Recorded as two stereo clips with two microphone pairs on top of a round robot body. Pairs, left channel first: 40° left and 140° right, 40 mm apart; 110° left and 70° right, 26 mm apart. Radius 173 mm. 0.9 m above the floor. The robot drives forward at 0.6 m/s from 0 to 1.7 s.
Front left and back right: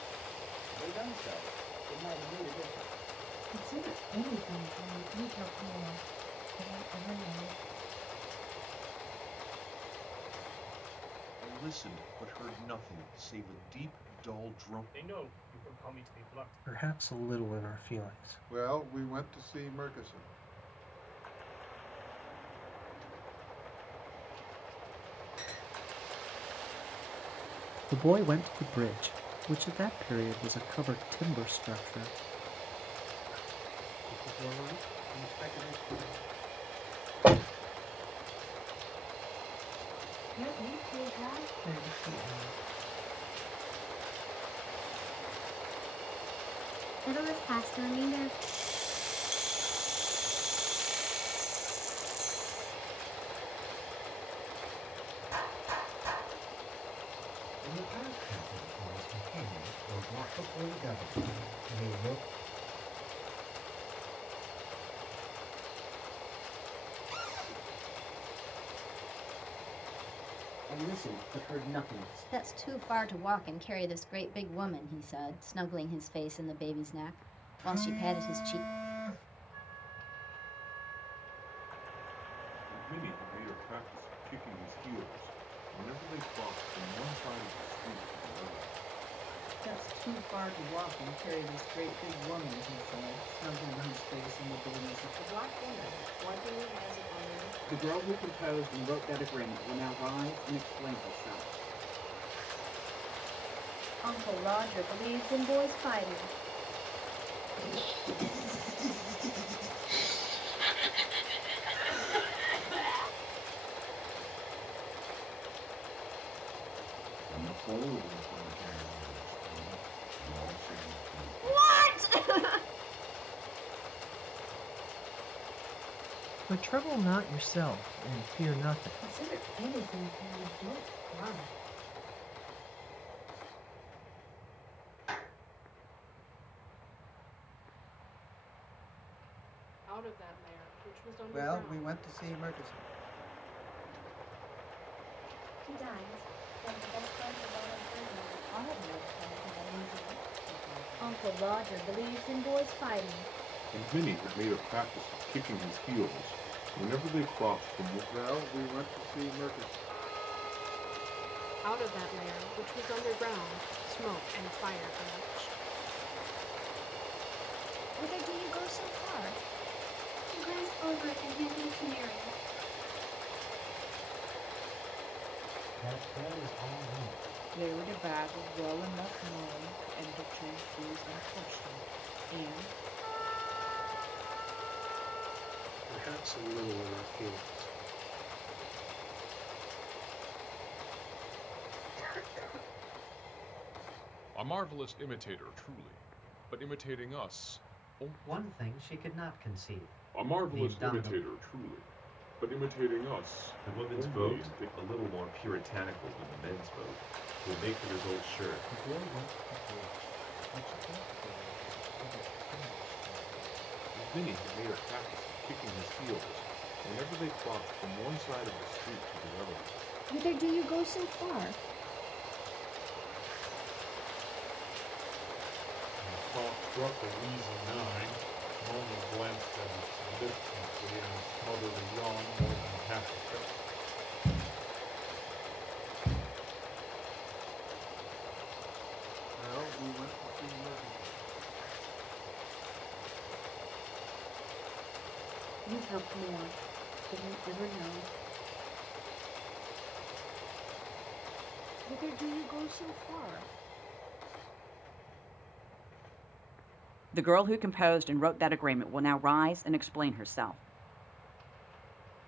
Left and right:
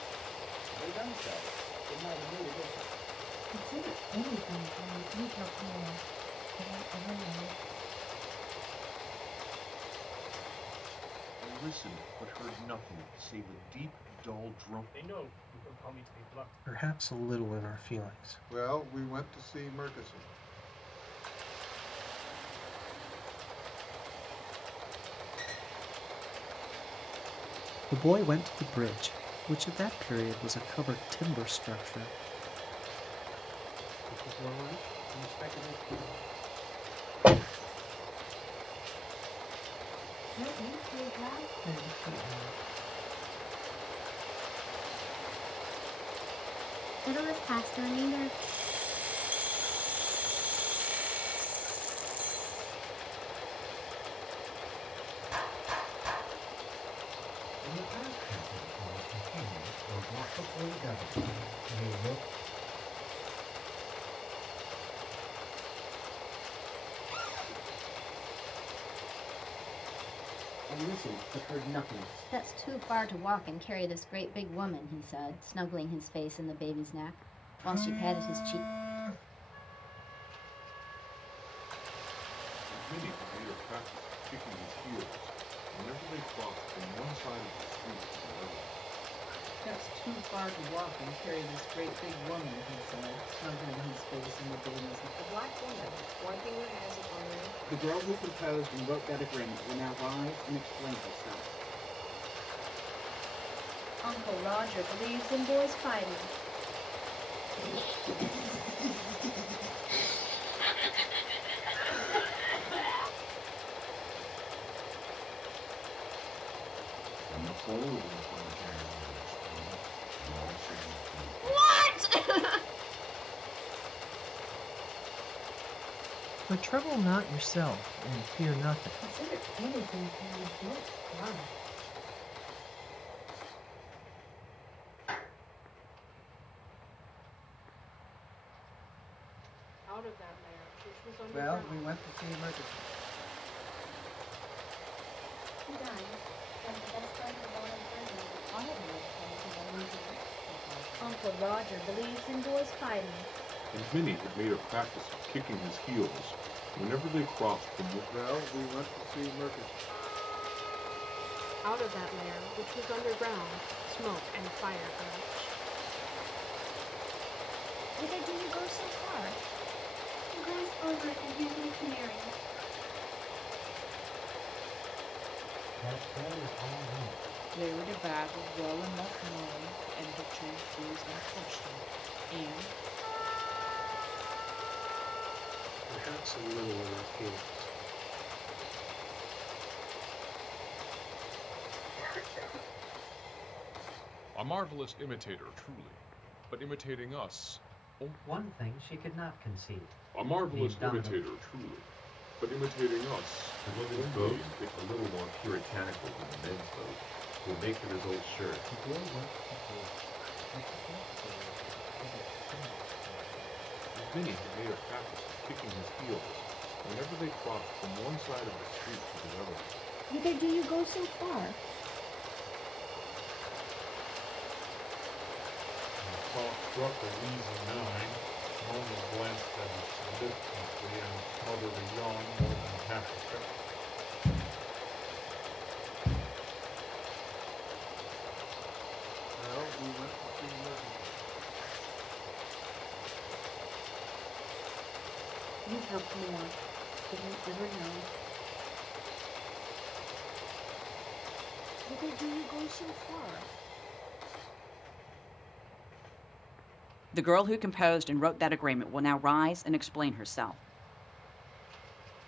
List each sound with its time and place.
0.7 s a man speaking: 115° left, 3 m; by 2.9 s 125° left, 3 m
3.5 s a woman speaking: 135° left, 4.5 m
5.1 s a woman speaking: 65° right, 1.3 m
11.4 s a man speaking: 60° right, 1.3 m
14.9 s a man speaking: 145° left, 3.5 m
16.7 s a man speaking: 80° left, 0.6 m
18.5 s a man speaking: 165° left, 1.3 m
25.4 s a clink: 150° left, 2.5 m
27.9 s a man speaking: 155° right, 0.6 m
34.1 s a man speaking: 115° left, 3 m
35.9 s a squeak: 65° right, 0.6 m
37.2 s a door slam: 80° right, 1.5 m
40.4 s a woman speaking: 140° left, 4.5 m
47.1 s a woman speaking: 100° left, 1.2 m
48.4 s keys jangling: 60° right, 0.5 m
55.3 s a gunshot: 125° right, 2 m
57.6 s a man speaking: 135° left, 4.5 m
61.1 s a squeak: 140° left, 0.5 m
67.1 s a cupboard door: 135° left, 3.5 m
70.7 s a man speaking: 125° left, 2.5 m
72.3 s a woman speaking: 110° left, 1.2 m
77.6 s a phone buzzing: 115° left, 3.5 m
79.5 s a flute: 125° left, 5 m
82.7 s a man speaking: 120° right, 1.4 m
89.7 s a woman speaking: 115° right, 1.5 m
95.2 s a woman speaking: 140° right, 1.9 m
97.7 s a woman speaking: 130° right, 1.6 m
104.0 s a woman speaking: 175° right, 1.7 m
107.6 s laughter: 130° left, 5.5 m
111.7 s a cough: 145° left, 2 m
117.3 s a man speaking: 125° right, 1.7 m
121.4 s laughter: 120° right, 0.6 m
126.5 s a woman speaking: 80° left, 0.7 m
129.0 s a woman speaking: 150° left, 3.5 m
135.1 s a clap: 130° left, 4.5 m
139.9 s a woman speaking: 155° left, 2 m
141.3 s a man speaking: 120° left, 1.2 m
145.7 s a woman speaking: 135° left, 3.5 m
148.5 s a woman speaking: 120° right, 1.5 m
151.0 s a woman speaking: 170° right, 1.0 m
153.7 s a man speaking: 115° right, 1.1 m
158.1 s a man speaking: 150° left, 0.9 m
159.9 s a trumpet: 115° left, 1.9 m
161.6 s a woman speaking: 45° right, 0.6 m
168.0 s a woman speaking: 35° right, 0.8 m
170.3 s a woman speaking: 145° left, 4.5 m
175.8 s a man speaking: 130° left, 5 m
177.6 s a woman speaking: 140° right, 1.2 m
183.0 s a trumpet: 105° left, 1.3 m
185.9 s a man speaking: 160° left, 1.4 m
192.0 s a cough: 130° left, 3.5 m
194.3 s a man speaking: 25° right, 0.7 m
198.2 s a man speaking: 135° left, 4.5 m
200.1 s a man speaking: 120° right, 1.8 m
203.7 s a man speaking: 120° left, 3.5 m
208.7 s a man speaking: 115° left, 5 m
213.9 s a man speaking: 140° left, 0.9 m
220.1 s a woman speaking: 105° left, 1.8 m
226.0 s a man speaking: 150° left, 2.5 m
232.4 s a thud: 125° left, 1.3 m
239.4 s a man speaking: 155° left, 2 m
245.7 s a woman speaking: 90° right, 1.4 m
251.9 s a woman speaking: 165° left, 0.8 m
257.1 s a woman speaking: 160° right, 0.5 m